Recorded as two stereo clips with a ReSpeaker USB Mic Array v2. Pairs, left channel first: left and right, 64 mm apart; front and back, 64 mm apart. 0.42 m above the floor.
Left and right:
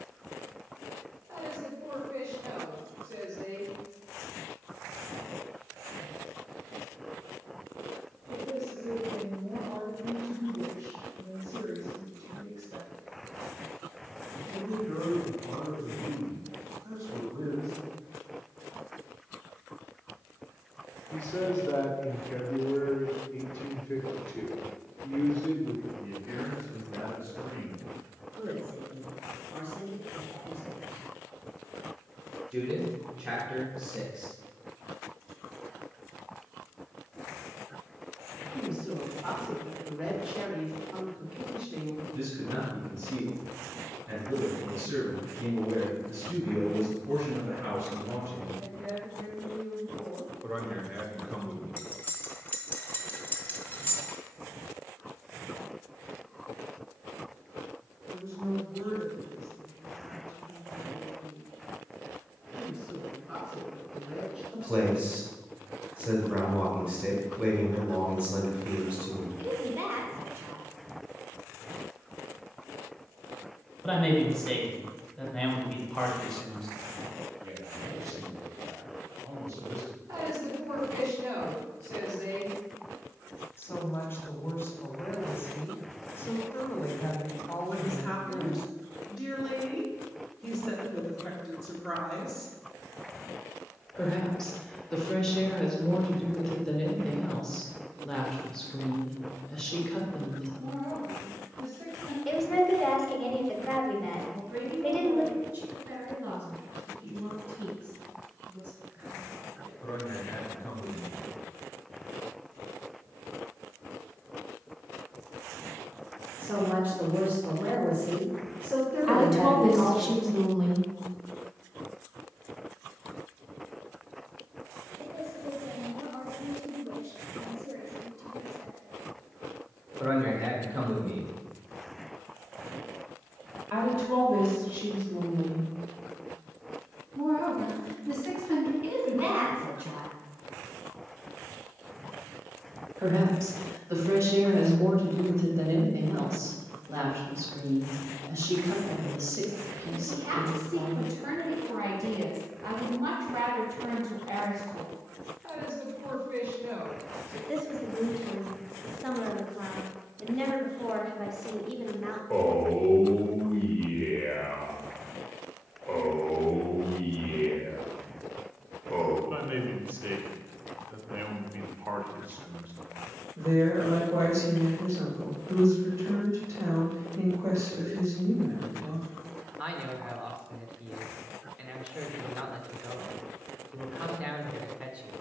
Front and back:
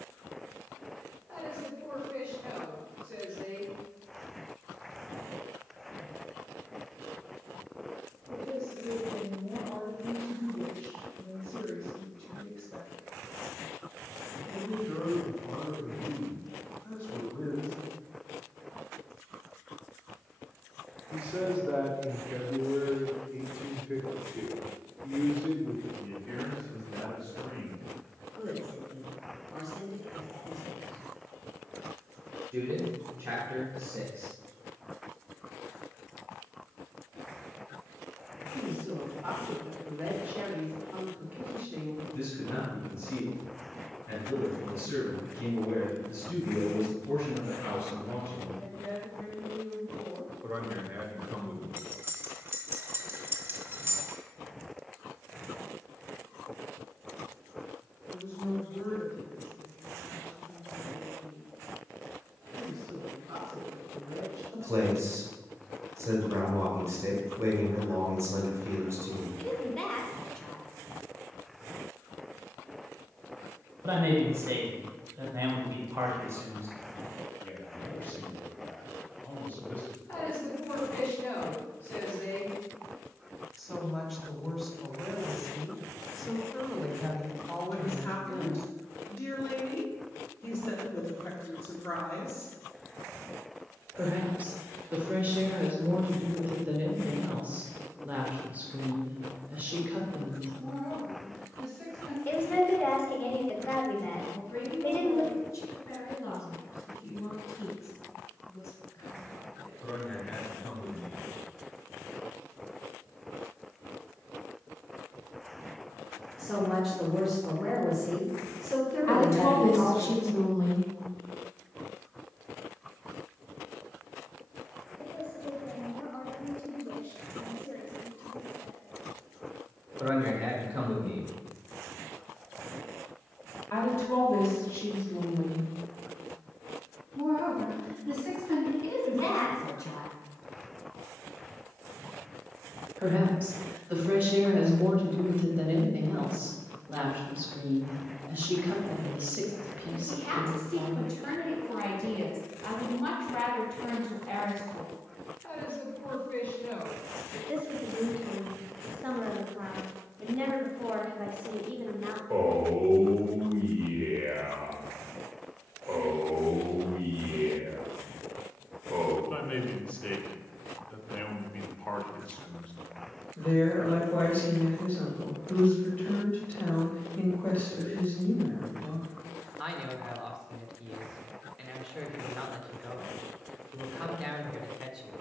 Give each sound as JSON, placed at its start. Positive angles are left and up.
{"t": 1.3, "sound": "a woman speaking", "azimuth_deg": -120, "distance_m": 1.8}
{"t": 8.3, "sound": "a woman speaking", "azimuth_deg": -80, "distance_m": 2.0}
{"t": 14.5, "sound": "a man speaking", "azimuth_deg": -60, "distance_m": 2.0}
{"t": 21.1, "sound": "a man speaking", "azimuth_deg": 130, "distance_m": 0.9}
{"t": 26.0, "sound": "a man speaking", "azimuth_deg": -90, "distance_m": 1.7}
{"t": 28.4, "sound": "a woman speaking", "azimuth_deg": -95, "distance_m": 1.4}
{"t": 32.5, "sound": "a man speaking", "azimuth_deg": -160, "distance_m": 1.4}
{"t": 38.5, "sound": "a woman speaking", "azimuth_deg": -150, "distance_m": 1.4}
{"t": 42.1, "sound": "a man speaking", "azimuth_deg": -50, "distance_m": 3.0}
{"t": 48.6, "sound": "a woman speaking", "azimuth_deg": -60, "distance_m": 3.0}
{"t": 50.4, "sound": "a man speaking", "azimuth_deg": -145, "distance_m": 1.0}
{"t": 51.8, "sound": "cutlery clinking", "azimuth_deg": 145, "distance_m": 0.8}
{"t": 58.1, "sound": "a woman speaking", "azimuth_deg": -50, "distance_m": 2.0}
{"t": 62.6, "sound": "a woman speaking", "azimuth_deg": -160, "distance_m": 3.0}
{"t": 64.5, "sound": "a man speaking", "azimuth_deg": -155, "distance_m": 2.0}
{"t": 69.4, "sound": "a woman speaking", "azimuth_deg": -75, "distance_m": 1.1}
{"t": 73.8, "sound": "a man speaking", "azimuth_deg": 170, "distance_m": 1.3}
{"t": 77.4, "sound": "a man speaking", "azimuth_deg": -55, "distance_m": 2.0}
{"t": 80.1, "sound": "a woman speaking", "azimuth_deg": -60, "distance_m": 3.0}
{"t": 83.6, "sound": "a woman speaking", "azimuth_deg": 85, "distance_m": 1.3}
{"t": 87.6, "sound": "a woman speaking", "azimuth_deg": -15, "distance_m": 1.6}
{"t": 93.9, "sound": "a woman speaking", "azimuth_deg": 165, "distance_m": 1.3}
{"t": 100.6, "sound": "a woman speaking", "azimuth_deg": -100, "distance_m": 2.5}
{"t": 102.2, "sound": "a woman speaking", "azimuth_deg": 5, "distance_m": 1.6}
{"t": 104.3, "sound": "a woman speaking", "azimuth_deg": -35, "distance_m": 2.5}
{"t": 109.8, "sound": "a man speaking", "azimuth_deg": 70, "distance_m": 1.4}
{"t": 116.4, "sound": "a woman speaking", "azimuth_deg": -100, "distance_m": 1.4}
{"t": 119.1, "sound": "a woman speaking", "azimuth_deg": -5, "distance_m": 1.8}
{"t": 125.0, "sound": "a woman speaking", "azimuth_deg": -60, "distance_m": 1.9}
{"t": 130.0, "sound": "a man speaking", "azimuth_deg": -125, "distance_m": 1.2}
{"t": 133.7, "sound": "a woman speaking", "azimuth_deg": -40, "distance_m": 2.5}
{"t": 137.2, "sound": "a woman speaking", "azimuth_deg": -120, "distance_m": 3.0}
{"t": 138.8, "sound": "a woman speaking", "azimuth_deg": -35, "distance_m": 2.5}
{"t": 143.0, "sound": "a woman speaking", "azimuth_deg": -120, "distance_m": 1.8}
{"t": 149.9, "sound": "a woman speaking", "azimuth_deg": -80, "distance_m": 2.5}
{"t": 155.4, "sound": "a woman speaking", "azimuth_deg": -45, "distance_m": 1.2}
{"t": 157.5, "sound": "a woman speaking", "azimuth_deg": -165, "distance_m": 1.0}
{"t": 162.3, "sound": "a man speaking", "azimuth_deg": 155, "distance_m": 1.0}
{"t": 169.3, "sound": "a man speaking", "azimuth_deg": -55, "distance_m": 0.9}
{"t": 173.4, "sound": "a woman speaking", "azimuth_deg": -60, "distance_m": 1.7}
{"t": 179.6, "sound": "a man speaking", "azimuth_deg": -120, "distance_m": 0.9}